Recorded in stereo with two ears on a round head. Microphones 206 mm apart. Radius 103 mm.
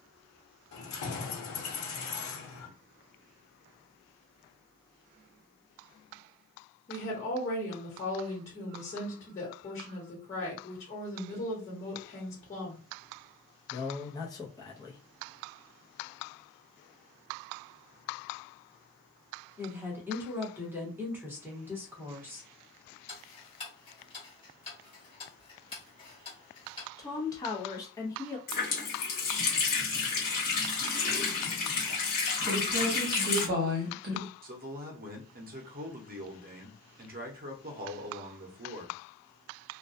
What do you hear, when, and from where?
0.7 s keys jangling: 60° left (ahead or behind), 1.0 m
6.9 s a woman speaking: 30° left (ahead or behind), 1.3 m
13.7 s a man speaking: 15° left (ahead or behind), 0.7 m
19.6 s a woman speaking: 10° right (ahead or behind), 0.9 m
23.1 s ticking: 25° left (ahead or behind), 1.6 m
27.0 s a woman speaking: 15° left (ahead or behind), 0.7 m
28.5 s a running tap: 45° left (ahead or behind), 1.3 m
32.5 s a woman speaking: 40° right (ahead or behind), 1.2 m
34.4 s a man speaking: 40° right (ahead or behind), 0.7 m